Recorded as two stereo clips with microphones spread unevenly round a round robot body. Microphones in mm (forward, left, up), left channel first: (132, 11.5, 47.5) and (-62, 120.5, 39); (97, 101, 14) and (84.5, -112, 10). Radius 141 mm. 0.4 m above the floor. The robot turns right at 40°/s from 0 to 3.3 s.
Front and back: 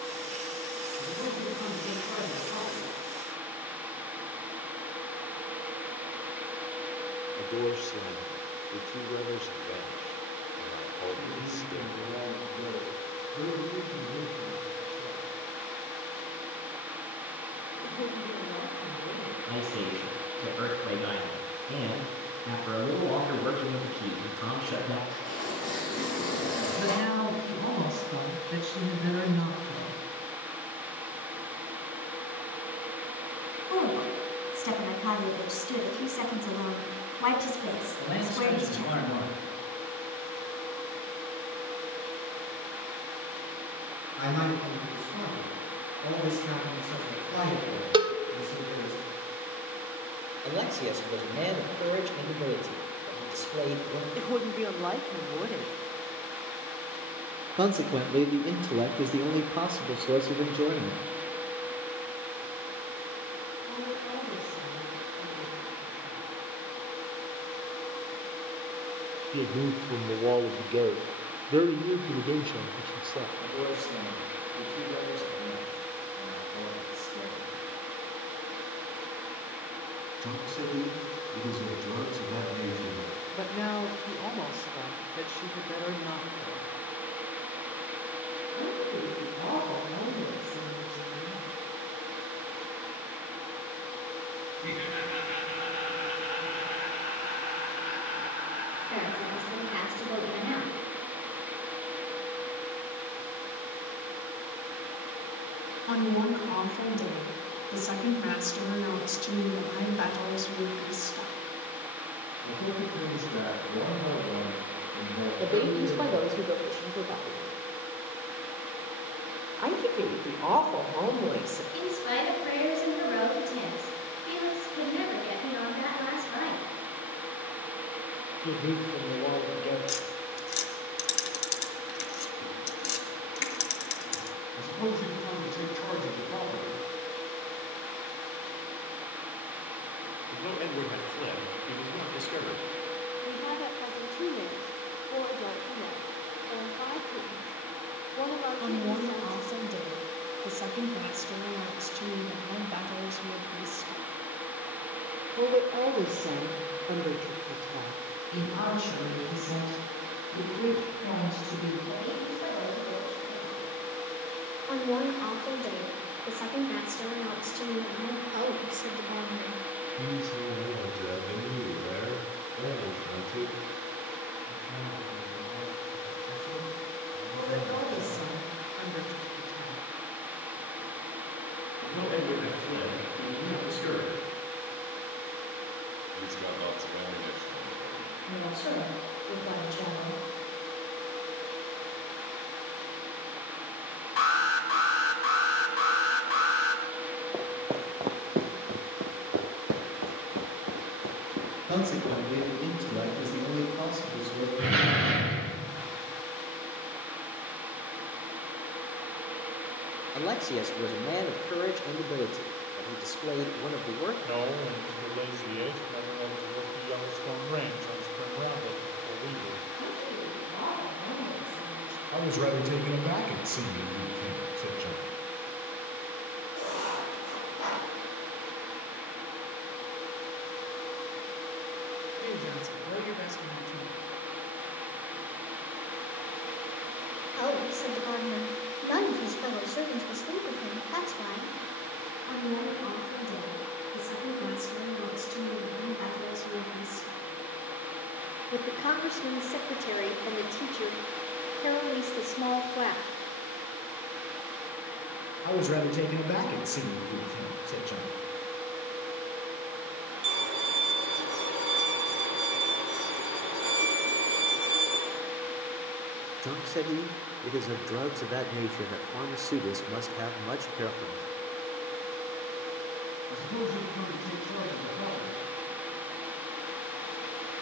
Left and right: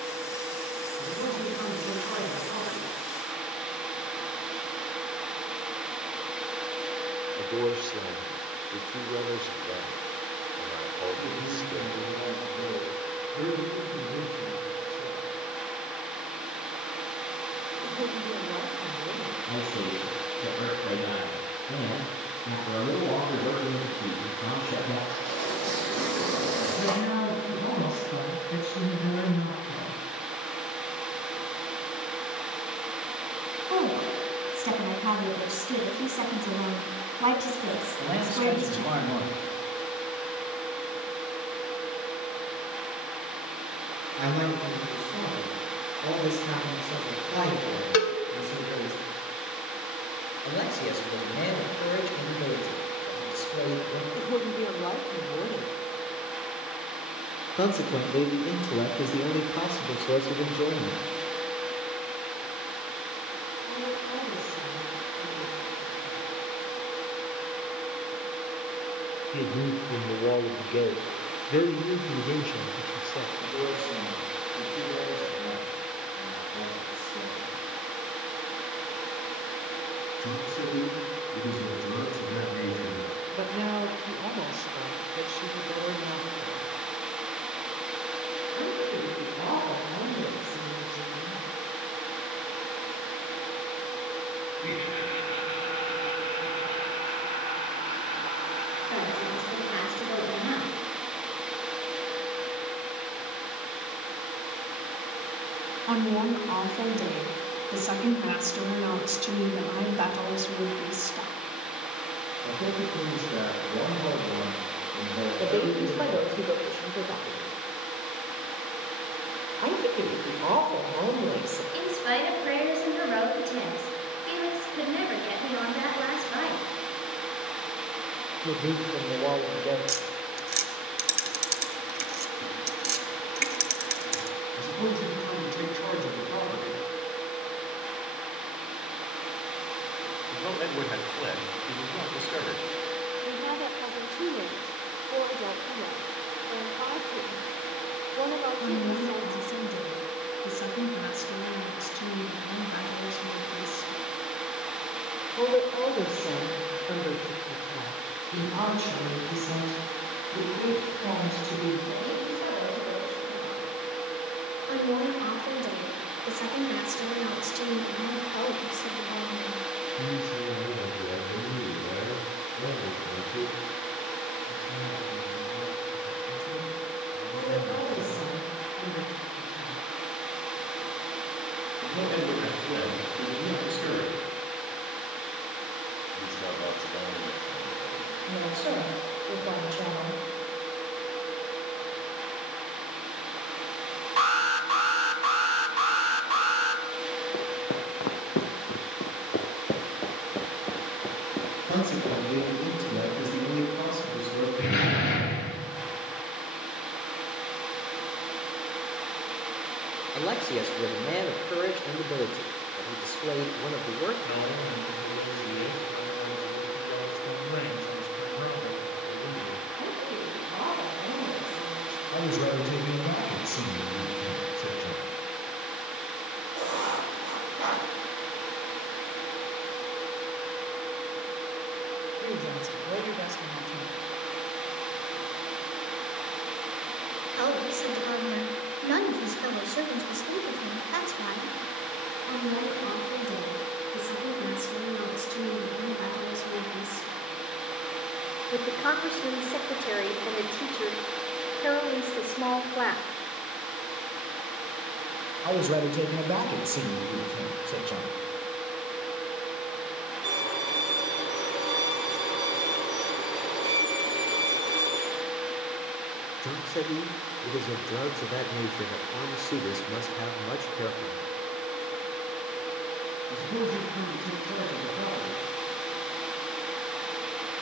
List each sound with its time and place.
1.0 s a man speaking: 145° right, 5.5 m; by 2.9 s 70° right, 5.5 m
7.4 s a man speaking: 45° right, 0.9 m
11.2 s a man speaking: 105° right, 5 m
17.8 s a woman speaking: 55° right, 1.4 m
19.5 s a man speaking: 160° left, 4.5 m
25.1 s tearing paper: 105° right, 4 m
26.8 s a woman speaking: 135° left, 3.5 m
33.7 s a woman speaking: 35° right, 4 m
38.0 s a man speaking: 50° right, 3 m
44.2 s a man speaking: 60° right, 8 m
47.9 s a cowbell: 80° left, 0.8 m
50.4 s a man speaking: 110° left, 1.8 m
54.1 s a woman speaking: 90° left, 0.8 m
57.6 s a man speaking: 120° left, 0.8 m
63.7 s a woman speaking: 110° right, 4 m
69.3 s a man speaking: 100° left, 0.9 m
73.4 s a man speaking: 175° left, 4.5 m
80.2 s a man speaking: 85° left, 3.5 m
83.3 s a woman speaking: 105° right, 1.0 m
88.5 s a woman speaking: 85° right, 4 m
94.6 s laughter: 150° right, 4.5 m
98.9 s a woman speaking: 135° right, 6.5 m
105.9 s a woman speaking: 40° right, 2.5 m
112.4 s a man speaking: 75° right, 7 m
115.4 s a woman speaking: 155° right, 0.9 m
119.6 s a woman speaking: 140° right, 1.4 m
121.7 s a woman speaking: 85° right, 5 m
128.4 s a man speaking: 35° right, 1.6 m
129.9 s tapping: 55° right, 1.3 m
134.6 s a man speaking: 105° right, 3 m
140.3 s a man speaking: 5° left, 1.9 m
143.2 s a woman speaking: 65° right, 0.9 m
148.6 s a woman speaking: 95° left, 2 m
155.4 s a woman speaking: 165° left, 0.9 m
158.3 s a woman speaking: 40° right, 3 m
161.9 s a woman speaking: 85° right, 2.5 m
164.7 s a woman speaking: 115° right, 1.8 m
168.3 s a woman speaking: 125° left, 1.3 m
170.0 s a man speaking: 145° left, 4 m
174.5 s a man speaking: 110° right, 3 m
177.3 s a woman speaking: 160° left, 3 m
181.8 s a man speaking: 75° right, 7.5 m
186.2 s a man speaking: 155° left, 1.8 m
188.3 s a woman speaking: 65° right, 1.9 m
194.2 s an alarm: 35° right, 1.9 m
197.3 s footsteps: 80° left, 1.4 m; by 202.5 s 170° right, 2.5 m
201.7 s a man speaking: 145° right, 3 m
204.6 s a door slam: 145° left, 3.5 m
210.1 s a man speaking: 15° left, 0.9 m
214.2 s a man speaking: 100° left, 1.7 m
219.8 s a woman speaking: 75° right, 8 m
222.1 s a man speaking: 125° left, 2.5 m
226.6 s writing: 65° right, 5.5 m
232.2 s a woman speaking: 50° right, 1.6 m
237.4 s a woman speaking: 105° right, 1.4 m
242.3 s a woman speaking: 70° right, 4 m
248.5 s a woman speaking: 10° left, 1.0 m
255.4 s a man speaking: 40° right, 1.7 m
260.2 s a violin: 170° right, 2.5 m
266.4 s a man speaking: 125° left, 0.8 m
273.3 s a man speaking: 50° right, 2.5 m